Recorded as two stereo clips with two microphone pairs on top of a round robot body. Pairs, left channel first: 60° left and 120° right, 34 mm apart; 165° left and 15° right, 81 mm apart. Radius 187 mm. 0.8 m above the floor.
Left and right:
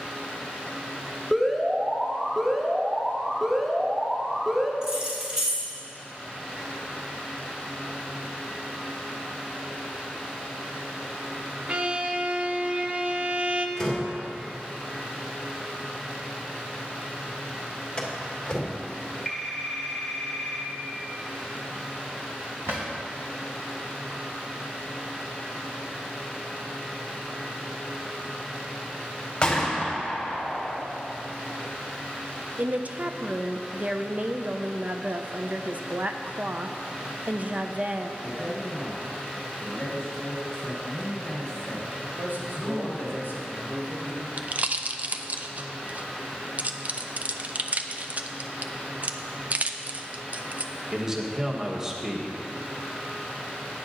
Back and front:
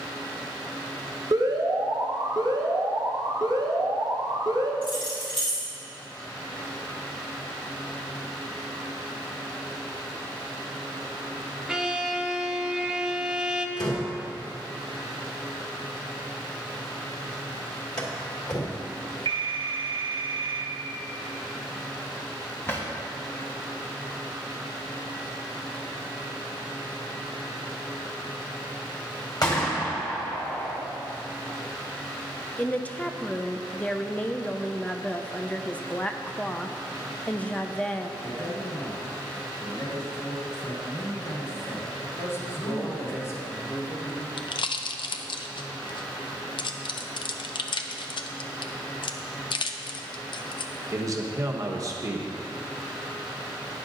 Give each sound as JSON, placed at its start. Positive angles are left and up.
{"t": 1.3, "sound": "an alarm", "azimuth_deg": -35, "distance_m": 2.5}
{"t": 4.8, "sound": "keys jangling", "azimuth_deg": 170, "distance_m": 4.0}
{"t": 11.7, "sound": "a violin", "azimuth_deg": -80, "distance_m": 1.2}
{"t": 13.8, "sound": "a door slam", "azimuth_deg": 130, "distance_m": 2.0}
{"t": 19.2, "sound": "a phone ringing", "azimuth_deg": -35, "distance_m": 0.9}
{"t": 22.7, "sound": "a drawer", "azimuth_deg": -130, "distance_m": 1.7}
{"t": 29.4, "sound": "a gunshot", "azimuth_deg": 125, "distance_m": 1.9}
{"t": 32.6, "sound": "a woman speaking", "azimuth_deg": -120, "distance_m": 0.8}
{"t": 38.2, "sound": "a man speaking", "azimuth_deg": 125, "distance_m": 4.0}
{"t": 42.2, "sound": "a man speaking", "azimuth_deg": -135, "distance_m": 3.5}
{"t": 44.4, "sound": "a pop", "azimuth_deg": -170, "distance_m": 0.5}
{"t": 50.9, "sound": "a man speaking", "azimuth_deg": -45, "distance_m": 1.3}